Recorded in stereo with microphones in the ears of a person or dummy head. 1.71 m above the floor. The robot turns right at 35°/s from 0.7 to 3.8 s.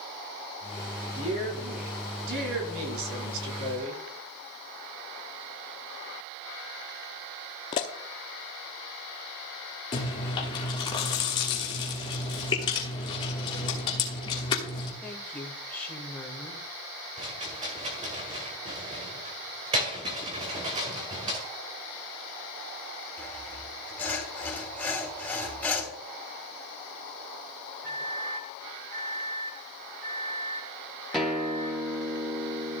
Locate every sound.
1.1 s a woman speaking: 150° right, 2.5 m; by 4.0 s 60° right, 2.5 m
7.7 s a pop: 35° left (ahead or behind), 0.7 m
9.9 s chewing: 30° left (ahead or behind), 1.5 m
15.0 s a woman speaking: 10° left (ahead or behind), 1.9 m
17.2 s a rattle: 30° right (ahead or behind), 1.9 m
23.2 s sawing: 10° left (ahead or behind), 2.5 m
27.8 s a microwave: 10° right (ahead or behind), 3 m
31.1 s a guitar: centre (ahead or behind), 0.9 m